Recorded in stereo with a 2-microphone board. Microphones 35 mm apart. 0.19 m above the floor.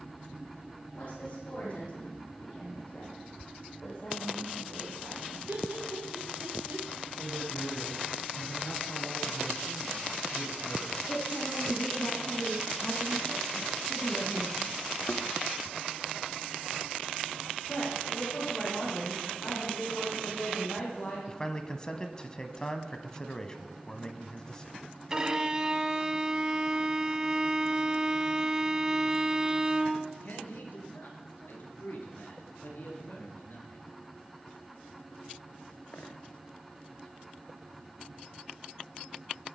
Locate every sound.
0.9 s a woman speaking: 45° left (ahead or behind), 9.5 m; by 5.4 s 40° left (ahead or behind), 7 m
5.5 s laughter: 65° right (ahead or behind), 3 m
7.2 s a woman speaking: 35° left (ahead or behind), 9 m
11.1 s a woman speaking: 15° left (ahead or behind), 2.5 m
15.1 s a thud: 45° left (ahead or behind), 1.1 m
17.7 s a man speaking: 55° left (ahead or behind), 6.5 m
21.3 s a man speaking: 20° left (ahead or behind), 1.1 m
25.1 s a violin: 20° right (ahead or behind), 0.8 m
30.2 s a man speaking: 65° left (ahead or behind), 4 m
35.9 s a dropped coin: 75° left (ahead or behind), 1.7 m